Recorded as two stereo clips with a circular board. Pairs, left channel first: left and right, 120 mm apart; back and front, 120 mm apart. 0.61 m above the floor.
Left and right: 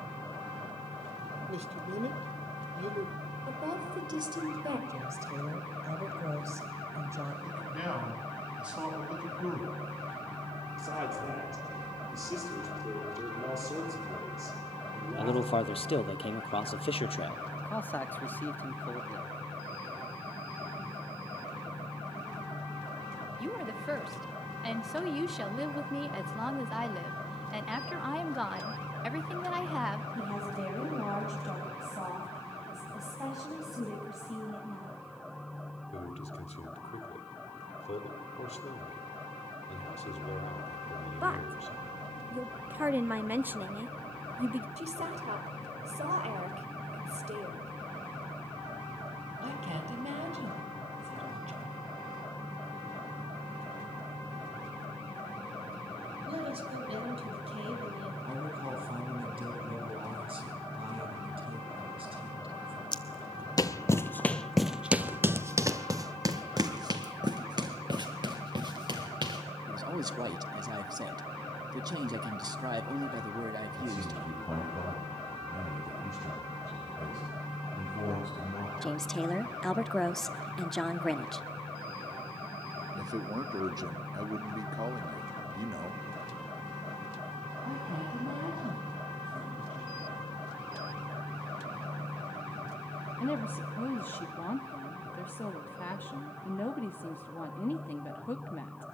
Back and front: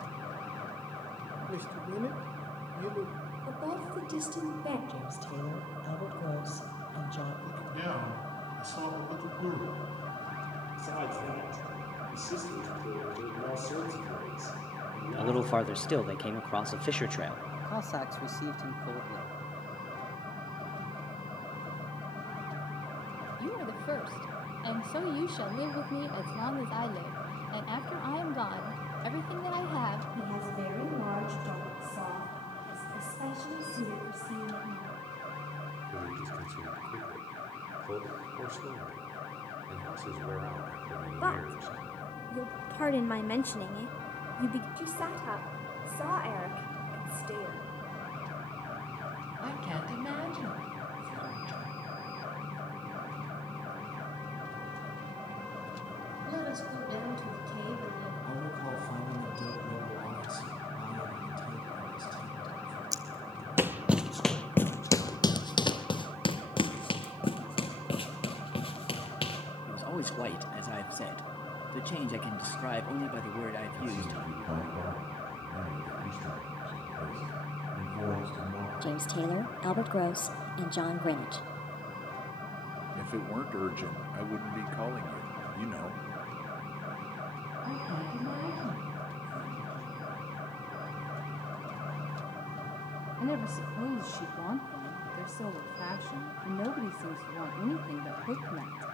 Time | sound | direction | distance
1.5 | a man speaking | 70° right | 1.7 m
3.5 | a woman speaking | 40° right | 3 m
4.9 | a woman speaking | 155° right | 2.5 m
7.4 | a man speaking | 10° right | 6 m
10.8 | a man speaking | 155° right | 9.5 m
15.2 | a man speaking | 100° left | 1.1 m
17.6 | a man speaking | 150° left | 0.9 m
23.4 | a woman speaking | 175° right | 1.1 m
30.1 | a woman speaking | straight ahead | 3.5 m
35.9 | a man speaking | 70° left | 2.5 m
41.2 | a woman speaking | 135° right | 0.6 m
44.8 | a woman speaking | 75° right | 2.5 m
49.4 | a woman speaking | 80° right | 3.5 m
56.3 | a woman speaking | 55° right | 4.5 m
58.2 | a man speaking | 130° right | 5.5 m
62.9 | footsteps | 50° left | 1.0 m
69.7 | a man speaking | 115° right | 1.2 m
73.8 | a man speaking | 25° right | 8.5 m
78.8 | a woman speaking | 175° left | 1.0 m
83.0 | a man speaking | 65° right | 1.1 m
87.6 | a woman speaking | 45° right | 5.5 m
93.2 | a woman speaking | 140° left | 1.0 m